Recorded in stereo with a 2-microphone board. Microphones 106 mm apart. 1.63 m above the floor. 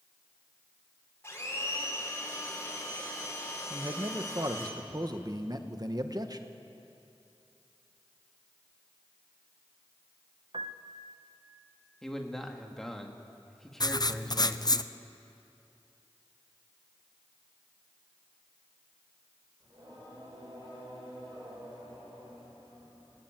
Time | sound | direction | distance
1.2 | a blender | 25° left (ahead or behind) | 4 m
3.7 | a man speaking | 40° right (ahead or behind) | 1.4 m
10.5 | a piano | 60° right (ahead or behind) | 1.0 m
12.0 | a man speaking | 5° left (ahead or behind) | 2.5 m
13.8 | writing | 40° left (ahead or behind) | 0.5 m
19.6 | singing | 45° right (ahead or behind) | 7.5 m